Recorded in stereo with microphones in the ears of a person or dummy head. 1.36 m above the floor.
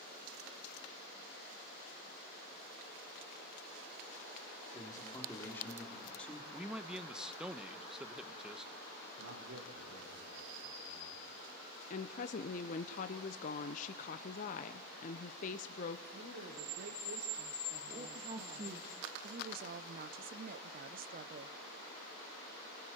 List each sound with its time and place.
4.7 s a man speaking: 20° left (ahead or behind), 3.5 m; by 6.4 s centre (ahead or behind), 4 m
6.5 s a man speaking: 5° right (ahead or behind), 0.8 m
9.2 s a man speaking: 85° right, 5 m
11.9 s a woman speaking: 35° left (ahead or behind), 0.8 m
16.1 s a woman speaking: 75° right (ahead or behind), 5 m
17.9 s a woman speaking: 30° right (ahead or behind), 1.5 m
19.2 s a woman speaking: 45° right (ahead or behind), 0.6 m